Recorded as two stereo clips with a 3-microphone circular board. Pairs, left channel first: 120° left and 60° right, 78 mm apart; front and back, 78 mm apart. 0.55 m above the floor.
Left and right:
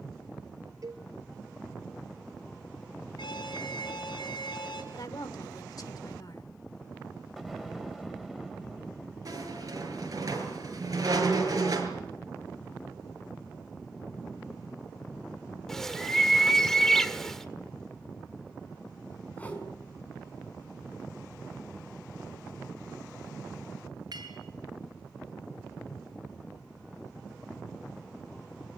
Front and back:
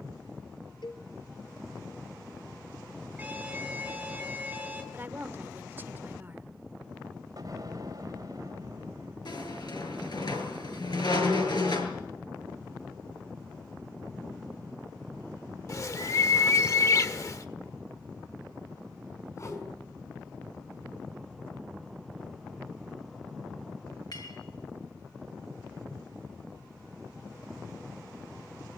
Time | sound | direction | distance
0.8 | a cowbell | 20° right | 3 m
3.2 | an alarm | 110° left | 4 m
4.9 | a woman speaking | 125° left | 2 m
7.4 | an explosion | 150° right | 3 m
9.2 | a squeak | 20° right | 6.5 m
15.7 | a bird | 35° left | 1.3 m
19.4 | a whoosh | 50° left | 4.5 m
24.1 | a clink | 30° right | 7 m